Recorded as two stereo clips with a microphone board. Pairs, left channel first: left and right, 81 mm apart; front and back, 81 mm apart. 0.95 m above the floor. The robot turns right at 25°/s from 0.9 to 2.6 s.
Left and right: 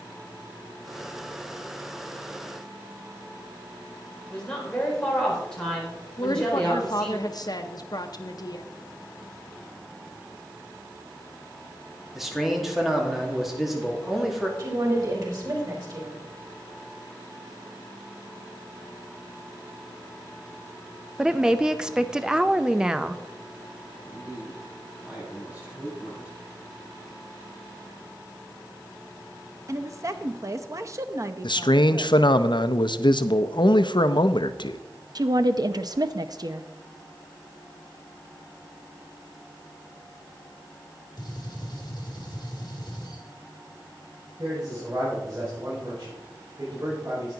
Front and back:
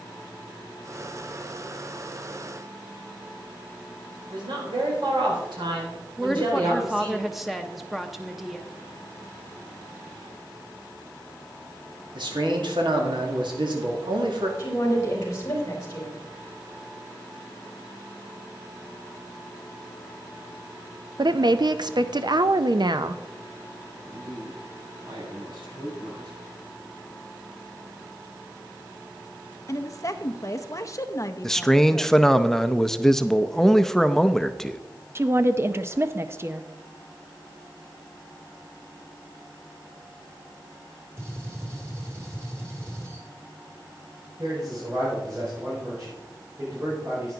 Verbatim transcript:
It was not very far off the time. Word of what her father had said was brought to Medea. The strange phenomenon was visible only for... She wanted to enter Smith next year. But it may be expected hourly now. And in the second place, why shouldn't I be? The strange phenomenon was visible only for a moment or two. She wanted to enter Smith next year. Here it is, arrival possessed one virtue. Take the bird bodies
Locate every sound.
4.3 s a woman speaking: 170° left, 4 m
6.2 s a woman speaking: 95° left, 0.9 m
12.2 s a man speaking: 175° right, 2 m
14.6 s a woman speaking: 55° right, 3.5 m
21.2 s a woman speaking: 170° right, 0.6 m
24.1 s a man speaking: 160° right, 5 m
29.7 s a woman speaking: 45° right, 0.8 m
31.4 s a man speaking: 85° left, 0.5 m
35.1 s a woman speaking: 125° right, 0.7 m
41.2 s a gunshot: 125° left, 2.5 m
44.4 s a man speaking: 135° right, 5 m